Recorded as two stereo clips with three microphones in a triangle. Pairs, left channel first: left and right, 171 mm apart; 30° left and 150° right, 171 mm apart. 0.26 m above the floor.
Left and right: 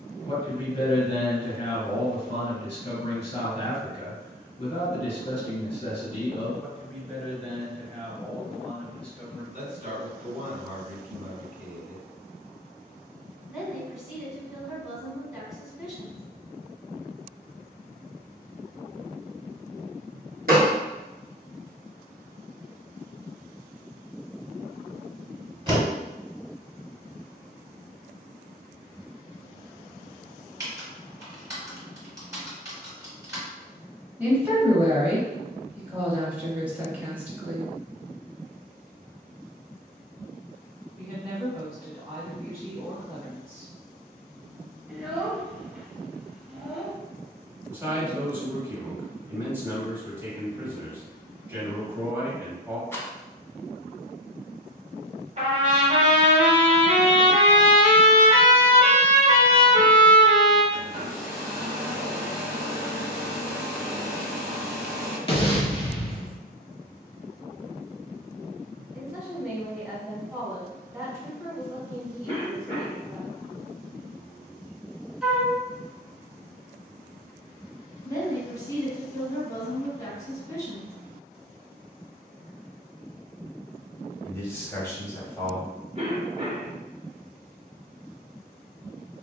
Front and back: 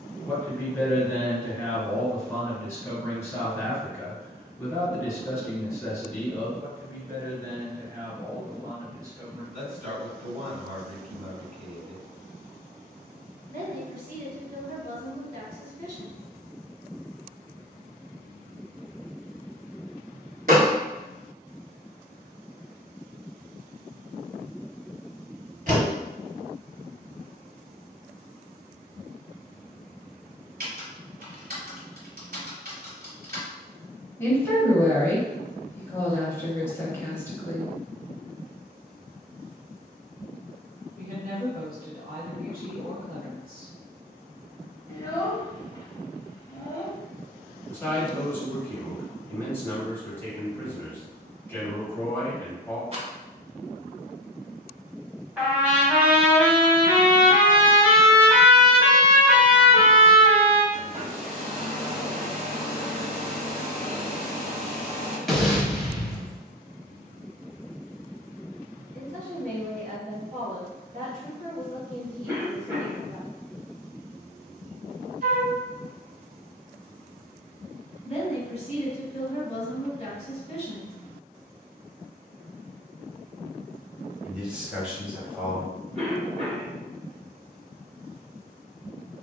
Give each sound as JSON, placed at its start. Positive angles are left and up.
{"t": 0.2, "sound": "a man speaking", "azimuth_deg": 90, "distance_m": 1.7}
{"t": 6.6, "sound": "a man speaking", "azimuth_deg": 165, "distance_m": 1.0}
{"t": 9.5, "sound": "a man speaking", "azimuth_deg": -130, "distance_m": 2.0}
{"t": 13.5, "sound": "a woman speaking", "azimuth_deg": -155, "distance_m": 1.6}
{"t": 20.5, "sound": "a gunshot", "azimuth_deg": -115, "distance_m": 1.0}
{"t": 25.7, "sound": "a door slam", "azimuth_deg": -145, "distance_m": 1.6}
{"t": 30.6, "sound": "typing on a keyboard", "azimuth_deg": -160, "distance_m": 1.4}
{"t": 34.2, "sound": "a woman speaking", "azimuth_deg": -25, "distance_m": 1.1}
{"t": 41.0, "sound": "a woman speaking", "azimuth_deg": -160, "distance_m": 1.4}
{"t": 44.9, "sound": "a child speaking", "azimuth_deg": -5, "distance_m": 0.9}
{"t": 47.7, "sound": "a man speaking", "azimuth_deg": -30, "distance_m": 1.3}
{"t": 52.9, "sound": "a rattle", "azimuth_deg": 165, "distance_m": 0.8}
{"t": 55.4, "sound": "a trumpet", "azimuth_deg": -70, "distance_m": 1.1}
{"t": 60.7, "sound": "a hair dryer", "azimuth_deg": -125, "distance_m": 1.3}
{"t": 65.3, "sound": "an explosion", "azimuth_deg": 120, "distance_m": 0.7}
{"t": 68.9, "sound": "a woman speaking", "azimuth_deg": -155, "distance_m": 1.8}
{"t": 72.3, "sound": "a cough", "azimuth_deg": 140, "distance_m": 1.1}
{"t": 75.2, "sound": "a flute", "azimuth_deg": -175, "distance_m": 0.7}
{"t": 78.0, "sound": "a woman speaking", "azimuth_deg": 35, "distance_m": 1.5}
{"t": 84.2, "sound": "a man speaking", "azimuth_deg": 135, "distance_m": 1.1}
{"t": 86.0, "sound": "a cough", "azimuth_deg": -120, "distance_m": 1.9}